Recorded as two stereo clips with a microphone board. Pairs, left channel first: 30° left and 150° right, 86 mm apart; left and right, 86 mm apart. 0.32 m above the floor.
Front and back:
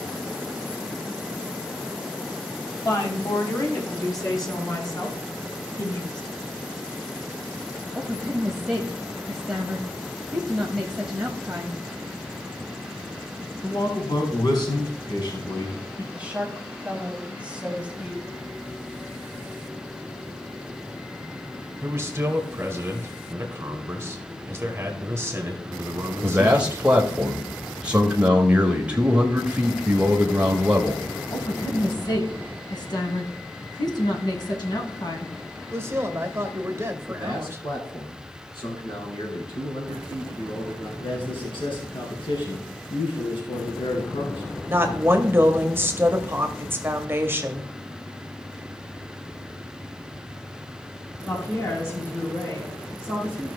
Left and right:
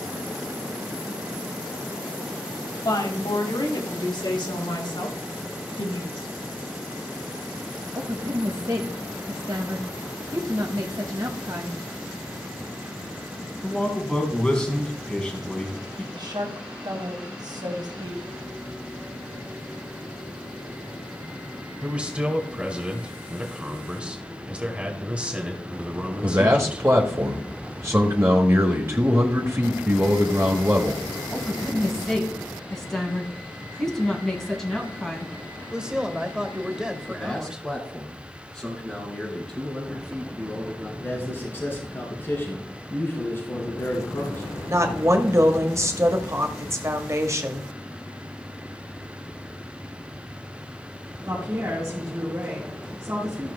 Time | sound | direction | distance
2.7 | a woman speaking | 70° left | 1.6 m
8.0 | a woman speaking | 65° right | 1.3 m
13.6 | a man speaking | 10° left | 2.5 m
16.1 | a woman speaking | 80° right | 1.7 m
21.8 | a man speaking | 155° right | 1.7 m
26.2 | a man speaking | 85° right | 1.1 m
31.3 | a woman speaking | 5° left | 2.5 m
35.7 | a woman speaking | 165° right | 1.2 m
37.1 | a man speaking | 5° left | 3.5 m
41.0 | a man speaking | 25° left | 3.5 m
44.7 | a woman speaking | 110° right | 1.0 m
51.2 | a woman speaking | 40° right | 4 m